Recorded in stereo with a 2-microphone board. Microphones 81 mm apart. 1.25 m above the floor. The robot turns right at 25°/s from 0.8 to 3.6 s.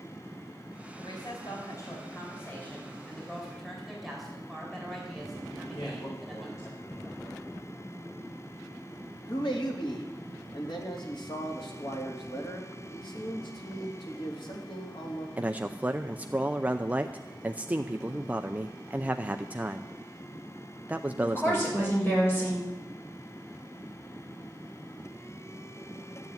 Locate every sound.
1.0 s a woman speaking: 115° left, 4.5 m; by 6.5 s straight behind, 4.5 m
5.5 s a man speaking: 45° left (ahead or behind), 4 m
9.3 s a man speaking: 80° left, 3 m
15.4 s a man speaking: 20° right (ahead or behind), 0.5 m
21.2 s a woman speaking: 25° left (ahead or behind), 7 m